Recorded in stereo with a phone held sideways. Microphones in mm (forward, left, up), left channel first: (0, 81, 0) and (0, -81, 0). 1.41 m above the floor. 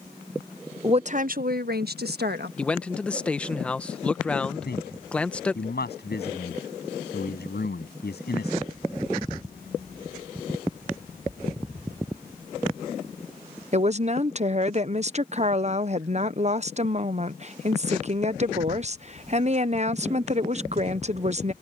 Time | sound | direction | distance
0.8 | a woman speaking | 25° right (ahead or behind) | ?
2.6 | a man speaking | 5° left (ahead or behind) | ?
4.7 | a man speaking | 80° left | ?
13.7 | a woman speaking | 45° right (ahead or behind) | ?